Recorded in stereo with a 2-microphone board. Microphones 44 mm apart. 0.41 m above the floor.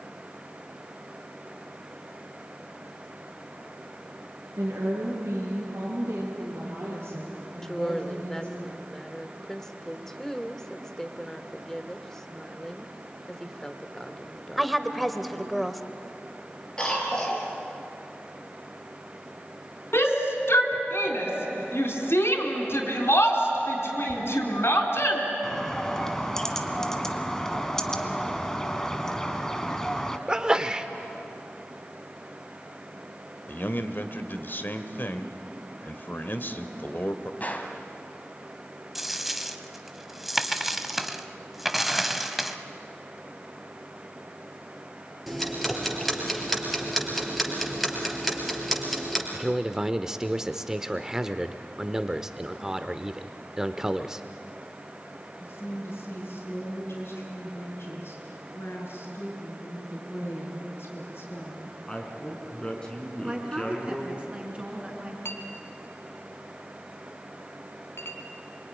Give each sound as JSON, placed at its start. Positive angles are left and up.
{"t": 4.6, "sound": "a woman speaking", "side_deg": -65, "distance_m": 5.0}
{"t": 7.6, "sound": "a woman speaking", "side_deg": 10, "distance_m": 1.4}
{"t": 14.6, "sound": "a woman speaking", "side_deg": 0, "distance_m": 1.5}
{"t": 16.8, "sound": "a cough", "side_deg": 20, "distance_m": 6.5}
{"t": 19.9, "sound": "a shout", "side_deg": 65, "distance_m": 4.0}
{"t": 25.4, "sound": "a bird", "side_deg": 10, "distance_m": 1.4}
{"t": 30.3, "sound": "a sneeze", "side_deg": -20, "distance_m": 0.9}
{"t": 33.5, "sound": "a man speaking", "side_deg": 50, "distance_m": 1.4}
{"t": 37.4, "sound": "a gunshot", "side_deg": 35, "distance_m": 2.0}
{"t": 39.0, "sound": "a dropped coin", "side_deg": -5, "distance_m": 1.0}
{"t": 45.3, "sound": "ticking", "side_deg": 0, "distance_m": 3.0}
{"t": 49.3, "sound": "a man speaking", "side_deg": -10, "distance_m": 0.8}
{"t": 55.4, "sound": "a woman speaking", "side_deg": 60, "distance_m": 7.0}
{"t": 61.9, "sound": "a woman speaking", "side_deg": 20, "distance_m": 4.5}
{"t": 63.2, "sound": "a woman speaking", "side_deg": -25, "distance_m": 4.0}
{"t": 65.2, "sound": "a clink", "side_deg": 70, "distance_m": 1.9}